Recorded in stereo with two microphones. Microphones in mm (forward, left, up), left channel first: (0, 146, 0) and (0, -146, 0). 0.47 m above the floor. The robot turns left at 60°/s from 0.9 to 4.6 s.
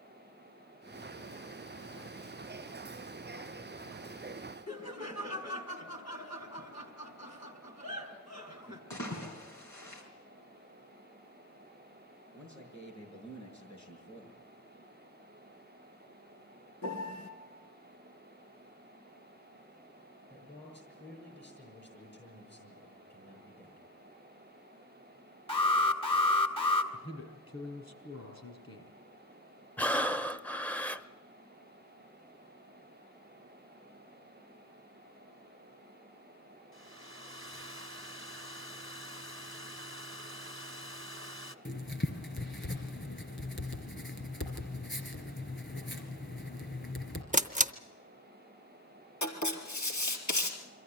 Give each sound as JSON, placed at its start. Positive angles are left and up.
{"t": 4.7, "sound": "laughter", "side_deg": 60, "distance_m": 4.5}
{"t": 8.9, "sound": "a splash", "side_deg": 75, "distance_m": 4.5}
{"t": 12.3, "sound": "a man speaking", "side_deg": 70, "distance_m": 6.5}
{"t": 16.8, "sound": "a piano", "side_deg": 60, "distance_m": 2.5}
{"t": 20.3, "sound": "a man speaking", "side_deg": 40, "distance_m": 8.0}
{"t": 25.5, "sound": "an alarm", "side_deg": 20, "distance_m": 2.0}
{"t": 26.9, "sound": "a man speaking", "side_deg": 50, "distance_m": 5.5}
{"t": 29.8, "sound": "breathing", "side_deg": 5, "distance_m": 0.7}
{"t": 36.7, "sound": "a hair dryer", "side_deg": -45, "distance_m": 1.7}
{"t": 41.6, "sound": "writing", "side_deg": 40, "distance_m": 2.5}
{"t": 47.3, "sound": "a camera shutter", "side_deg": -25, "distance_m": 0.8}
{"t": 49.2, "sound": "writing", "side_deg": 80, "distance_m": 3.0}